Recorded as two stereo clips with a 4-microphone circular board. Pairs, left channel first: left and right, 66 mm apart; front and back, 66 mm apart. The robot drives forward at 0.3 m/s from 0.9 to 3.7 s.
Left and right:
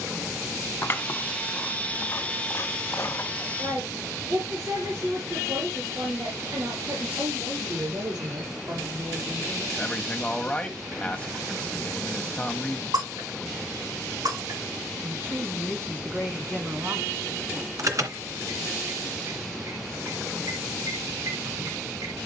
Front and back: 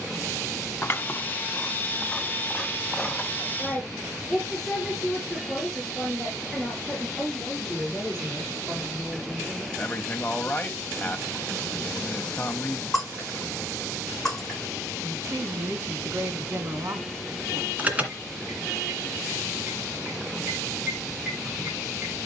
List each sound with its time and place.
0.8 s scissors: 45° left, 1.5 m; by 3.3 s 80° left, 1.2 m
3.6 s a woman speaking: 95° right, 4 m; by 7.1 s 100° right, 4 m
7.2 s a woman speaking: 80° right, 6.5 m
9.8 s a man speaking: 45° left, 1.2 m
12.9 s breaking glass: 85° right, 9.5 m
15.0 s a woman speaking: 145° right, 2.5 m
17.8 s an alarm: 115° right, 2 m